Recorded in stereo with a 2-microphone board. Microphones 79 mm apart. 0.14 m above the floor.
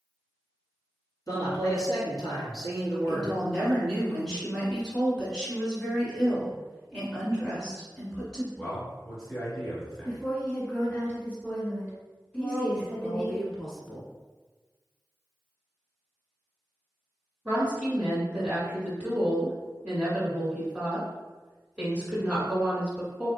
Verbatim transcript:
So I'm going to play a second time, singing the word. The doll never knew when she might be told that she was very ill and undressed and put to... Well, what's the idea of the thing? Before he had grown out of his boyhood, Theseus had been made impossible. Vronsky meant that after the duel, inevitable, he thought, things could not go on as before.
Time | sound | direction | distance
1.3 | a man speaking | 50° left (ahead or behind) | 2.0 m
3.1 | a woman speaking | 10° left (ahead or behind) | 1.7 m
8.6 | a man speaking | 10° left (ahead or behind) | 1.4 m
10.0 | a woman speaking | 15° left (ahead or behind) | 1.8 m
12.3 | a woman speaking | centre (ahead or behind) | 1.2 m
17.4 | a woman speaking | 15° right (ahead or behind) | 1.3 m